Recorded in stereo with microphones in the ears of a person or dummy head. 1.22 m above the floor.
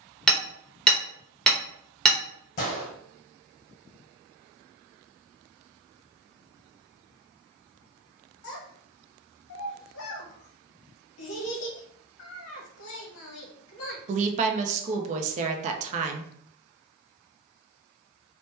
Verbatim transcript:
believed by most schoolboys there at that time.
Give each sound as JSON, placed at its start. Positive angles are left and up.
{"t": 0.3, "sound": "hammering", "side_deg": 0, "distance_m": 0.9}
{"t": 2.6, "sound": "a gunshot", "side_deg": 40, "distance_m": 1.2}
{"t": 8.4, "sound": "a child speaking", "side_deg": 80, "distance_m": 1.2}
{"t": 14.1, "sound": "a woman speaking", "side_deg": -40, "distance_m": 0.5}